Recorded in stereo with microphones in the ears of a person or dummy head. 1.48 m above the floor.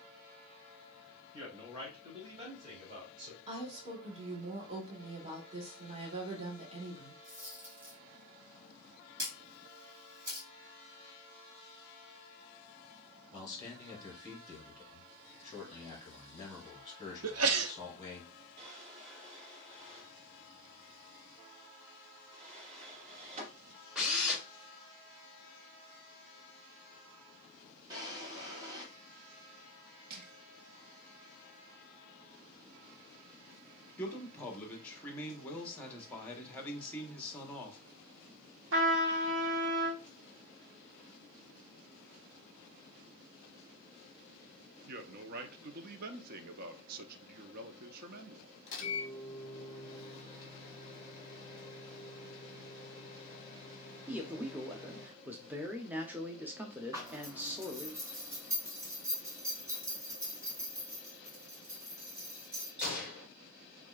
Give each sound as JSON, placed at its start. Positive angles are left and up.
{"t": 1.3, "sound": "a man speaking", "side_deg": -25, "distance_m": 1.9}
{"t": 3.5, "sound": "a woman speaking", "side_deg": -35, "distance_m": 1.4}
{"t": 7.2, "sound": "a dropped coin", "side_deg": -10, "distance_m": 1.7}
{"t": 9.2, "sound": "a camera shutter", "side_deg": -15, "distance_m": 2.0}
{"t": 13.3, "sound": "a man speaking", "side_deg": 30, "distance_m": 3.0}
{"t": 17.2, "sound": "a sneeze", "side_deg": -65, "distance_m": 0.6}
{"t": 18.6, "sound": "a drawer", "side_deg": -40, "distance_m": 1.1}
{"t": 23.9, "sound": "a drill", "side_deg": 0, "distance_m": 3.5}
{"t": 27.9, "sound": "a drawer", "side_deg": -25, "distance_m": 1.6}
{"t": 30.1, "sound": "crushing", "side_deg": -45, "distance_m": 1.1}
{"t": 34.0, "sound": "a man speaking", "side_deg": 10, "distance_m": 1.2}
{"t": 38.7, "sound": "a trumpet", "side_deg": -65, "distance_m": 1.6}
{"t": 44.9, "sound": "a man speaking", "side_deg": -45, "distance_m": 0.7}
{"t": 48.7, "sound": "a microwave", "side_deg": 40, "distance_m": 1.6}
{"t": 54.1, "sound": "a man speaking", "side_deg": -10, "distance_m": 0.6}
{"t": 56.9, "sound": "a zipper", "side_deg": -20, "distance_m": 1.6}
{"t": 62.8, "sound": "a gunshot", "side_deg": 0, "distance_m": 3.0}